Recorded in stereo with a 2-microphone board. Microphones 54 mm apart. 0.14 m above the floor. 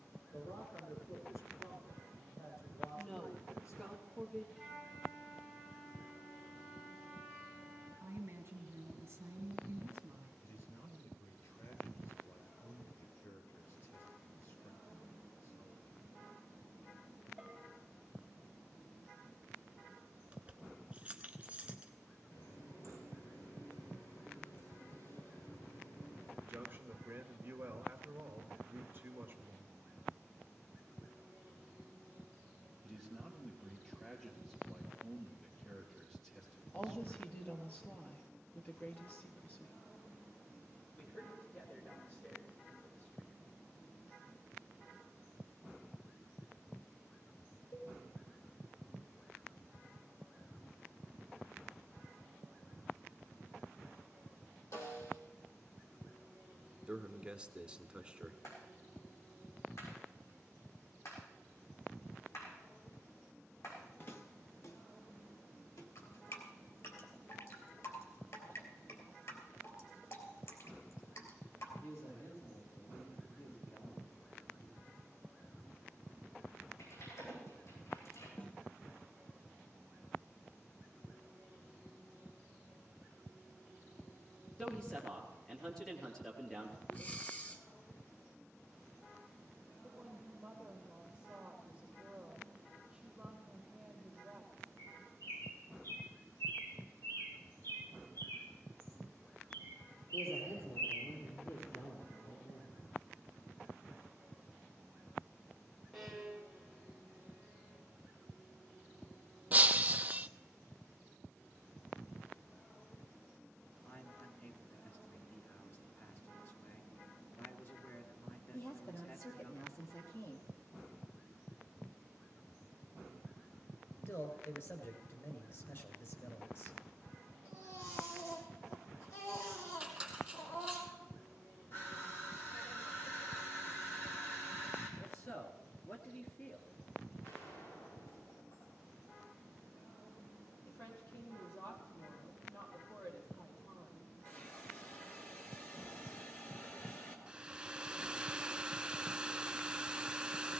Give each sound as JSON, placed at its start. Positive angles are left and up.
{"t": 0.3, "sound": "a man speaking", "side_deg": 70, "distance_m": 5.5}
{"t": 3.0, "sound": "a woman speaking", "side_deg": 20, "distance_m": 3.0}
{"t": 4.5, "sound": "a flute", "side_deg": 10, "distance_m": 10.0}
{"t": 8.0, "sound": "a woman speaking", "side_deg": -55, "distance_m": 2.5}
{"t": 10.4, "sound": "a man speaking", "side_deg": 60, "distance_m": 3.0}
{"t": 17.4, "sound": "a bell", "side_deg": 5, "distance_m": 4.0}
{"t": 20.3, "sound": "keys jangling", "side_deg": -25, "distance_m": 1.1}
{"t": 22.3, "sound": "a running tap", "side_deg": 85, "distance_m": 8.0}
{"t": 26.4, "sound": "a man speaking", "side_deg": -40, "distance_m": 2.0}
{"t": 32.8, "sound": "a man speaking", "side_deg": 10, "distance_m": 4.0}
{"t": 36.7, "sound": "a woman speaking", "side_deg": 30, "distance_m": 2.5}
{"t": 41.0, "sound": "a man speaking", "side_deg": 35, "distance_m": 6.5}
{"t": 47.7, "sound": "a cowbell", "side_deg": 75, "distance_m": 5.0}
{"t": 54.7, "sound": "a snare drum", "side_deg": 75, "distance_m": 4.5}
{"t": 56.9, "sound": "a man speaking", "side_deg": -15, "distance_m": 1.2}
{"t": 58.4, "sound": "a clap", "side_deg": 75, "distance_m": 6.5}
{"t": 64.0, "sound": "footsteps", "side_deg": 40, "distance_m": 1.5}
{"t": 66.0, "sound": "dripping", "side_deg": 60, "distance_m": 3.5}
{"t": 71.8, "sound": "a man speaking", "side_deg": 60, "distance_m": 10.0}
{"t": 76.8, "sound": "typing on a keyboard", "side_deg": 80, "distance_m": 9.5}
{"t": 78.4, "sound": "a snare drum", "side_deg": 20, "distance_m": 1.1}
{"t": 84.6, "sound": "a man speaking", "side_deg": 10, "distance_m": 3.0}
{"t": 86.9, "sound": "breathing", "side_deg": 30, "distance_m": 1.4}
{"t": 89.8, "sound": "a woman speaking", "side_deg": -15, "distance_m": 3.5}
{"t": 94.8, "sound": "a bird", "side_deg": 65, "distance_m": 6.0}
{"t": 100.1, "sound": "a man speaking", "side_deg": 70, "distance_m": 4.5}
{"t": 105.9, "sound": "a violin", "side_deg": 5, "distance_m": 2.0}
{"t": 109.5, "sound": "breaking glass", "side_deg": -30, "distance_m": 0.5}
{"t": 113.8, "sound": "a man speaking", "side_deg": 45, "distance_m": 1.9}
{"t": 118.5, "sound": "a woman speaking", "side_deg": 50, "distance_m": 3.5}
{"t": 124.1, "sound": "a man speaking", "side_deg": 50, "distance_m": 2.0}
{"t": 127.5, "sound": "a baby crying", "side_deg": 65, "distance_m": 4.5}
{"t": 129.8, "sound": "a squeak", "side_deg": -10, "distance_m": 4.0}
{"t": 131.7, "sound": "crushing", "side_deg": 45, "distance_m": 3.5}
{"t": 135.0, "sound": "a man speaking", "side_deg": 45, "distance_m": 2.0}
{"t": 137.2, "sound": "a gunshot", "side_deg": 70, "distance_m": 8.0}
{"t": 140.7, "sound": "a woman speaking", "side_deg": 50, "distance_m": 3.5}
{"t": 144.2, "sound": "a hiss", "side_deg": 35, "distance_m": 2.5}
{"t": 147.3, "sound": "a hair dryer", "side_deg": -20, "distance_m": 0.7}